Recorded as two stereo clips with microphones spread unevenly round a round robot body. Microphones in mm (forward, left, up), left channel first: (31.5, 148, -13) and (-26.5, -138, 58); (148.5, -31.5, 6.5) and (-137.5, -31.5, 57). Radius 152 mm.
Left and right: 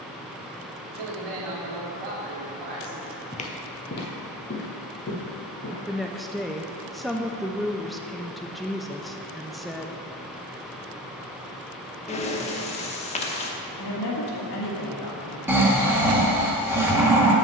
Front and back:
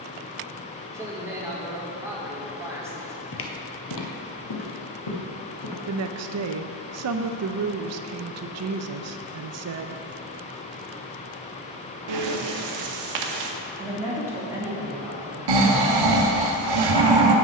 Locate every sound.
0.9 s a man speaking: 100° right, 2 m
3.3 s footsteps: 5° left, 0.9 m; by 5.8 s 20° left, 3.5 m
5.9 s a woman speaking: 155° left, 0.5 m
12.1 s breathing: 150° left, 0.8 m
13.8 s a woman speaking: 95° left, 1.8 m
15.5 s snoring: 175° left, 1.0 m